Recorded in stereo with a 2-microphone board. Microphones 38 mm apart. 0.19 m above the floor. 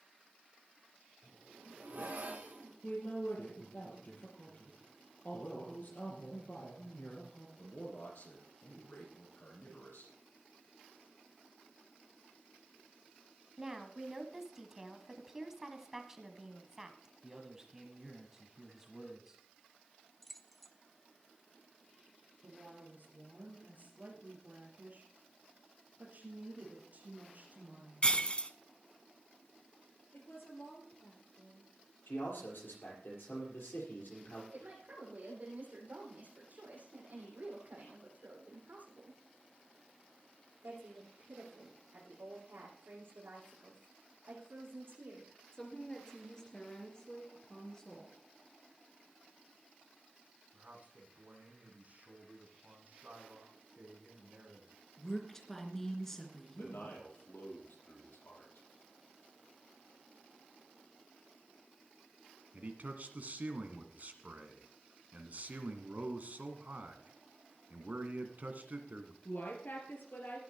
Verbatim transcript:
Do you know where to keep out difficulty? All those owned by a miracle. The warlocks at any rate were carnivorous. Now, we note this detail for the pure satisfaction of being exact. The others came nearer to hear his words. The water was warm and slightly brackish, but she needed it too much to mind. It was a long path then. She also suspected some of the cities in Cal- It might probably have been Mister Dogny's first choice, and any real command would throw it impossible. Betsy looked pitifully at the old hat fringed with icicles, like frozen tears. Something that seized tyrannously upon the soul. Perhaps the blame may be shouldered upon Shylock, Fagin, and Meredith. Worked by means of the denial flows through his heart. And he touched the ceiling with the spray, and the ceiling rose so high, and where he had touched it, there... Do I practice what I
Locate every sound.
1.2 s a zipper: 50° right (ahead or behind), 8.5 m
2.8 s a woman speaking: 65° left (ahead or behind), 4 m
7.6 s a man speaking: 60° left (ahead or behind), 6 m
13.6 s a woman speaking: 10° right (ahead or behind), 1.4 m
17.2 s a man speaking: 15° right (ahead or behind), 1.5 m
20.2 s keys jangling: 5° left (ahead or behind), 0.8 m
22.4 s a woman speaking: 50° right (ahead or behind), 4.5 m
28.0 s breaking glass: 30° left (ahead or behind), 0.7 m
30.1 s a woman speaking: 70° left (ahead or behind), 4 m
32.1 s a man speaking: 75° left (ahead or behind), 6 m
34.5 s a woman speaking: 50° right (ahead or behind), 8 m
40.6 s a woman speaking: 80° right, 8 m
45.5 s a woman speaking: 20° left (ahead or behind), 2.5 m
50.5 s a man speaking: 40° right (ahead or behind), 7.5 m
55.0 s a woman speaking: 10° left (ahead or behind), 3 m
56.5 s a man speaking: 75° left (ahead or behind), 5.5 m
62.5 s a man speaking: 45° right (ahead or behind), 1.8 m
69.2 s a woman speaking: 60° left (ahead or behind), 3 m